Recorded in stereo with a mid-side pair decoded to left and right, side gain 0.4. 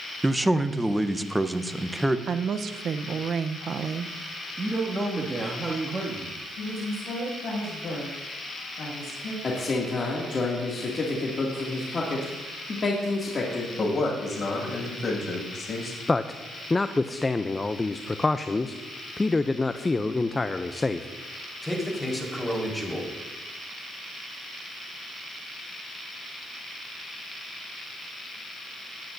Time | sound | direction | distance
0.2 | a man speaking | 5° right | 1.0 m
2.3 | a woman speaking | 55° right | 0.8 m
4.6 | a man speaking | 20° right | 2.5 m
6.6 | a woman speaking | 70° left | 7 m
9.4 | a man speaking | 45° left | 2.5 m
13.8 | a man speaking | 45° left | 7.5 m
16.1 | a man speaking | 30° left | 0.6 m
21.6 | a man speaking | 20° left | 4.5 m